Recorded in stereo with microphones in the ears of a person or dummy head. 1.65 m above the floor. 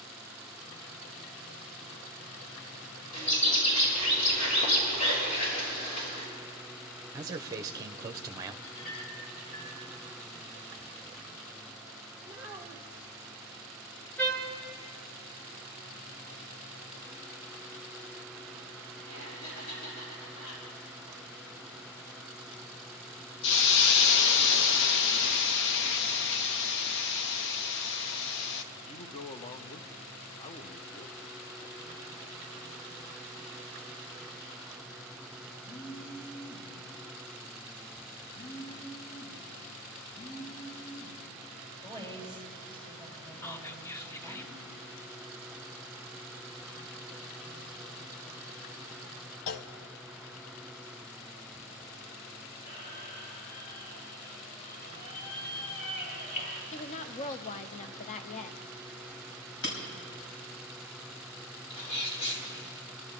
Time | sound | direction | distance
3.1 | a bird | 40° left (ahead or behind) | 6 m
7.1 | a man speaking | 20° right (ahead or behind) | 0.7 m
8.6 | a clink | 45° left (ahead or behind) | 5.5 m
12.2 | a child speaking | 15° right (ahead or behind) | 1.2 m
14.2 | a trumpet | 5° left (ahead or behind) | 1.4 m
19.1 | laughter | 80° left | 6 m
23.4 | a hiss | 70° left (ahead or behind) | 1.0 m
28.7 | a man speaking | 25° left (ahead or behind) | 0.7 m
35.6 | a phone buzzing | 65° left (ahead or behind) | 4 m
41.8 | a woman speaking | 20° left (ahead or behind) | 6.5 m
43.4 | whispering | 10° left (ahead or behind) | 0.8 m
49.5 | a clunk | 60° left (ahead or behind) | 0.6 m
52.7 | a squeak | 50° left (ahead or behind) | 4 m
56.7 | a woman speaking | 40° left (ahead or behind) | 0.7 m
59.6 | breaking glass | 80° left | 5.5 m
61.7 | a sneeze | 35° left (ahead or behind) | 3.5 m